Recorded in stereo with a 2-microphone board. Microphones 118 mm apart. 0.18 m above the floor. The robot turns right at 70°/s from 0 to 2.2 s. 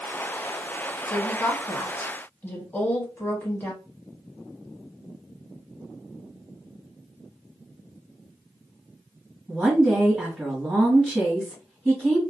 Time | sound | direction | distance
1.1 | a woman speaking | 10° left (ahead or behind) | 1.1 m
9.5 | a woman speaking | 10° right (ahead or behind) | 1.4 m